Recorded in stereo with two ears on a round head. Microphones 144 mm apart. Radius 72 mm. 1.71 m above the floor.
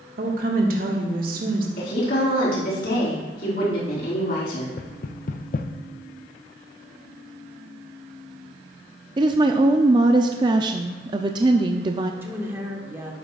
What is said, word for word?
I will come and tell you as soon as... If he'd gone on to this day, he wouldn't have been any wiser. It is my own modest fashion of attending divine... To inherit, yeah.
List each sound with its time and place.
0.2 s a woman speaking: 60° right (ahead or behind), 1.6 m
1.8 s a woman speaking: 60° left (ahead or behind), 3.5 m
4.8 s knocking: 50° left (ahead or behind), 0.5 m
9.2 s a woman speaking: 25° right (ahead or behind), 0.5 m
12.2 s a woman speaking: 15° right (ahead or behind), 1.4 m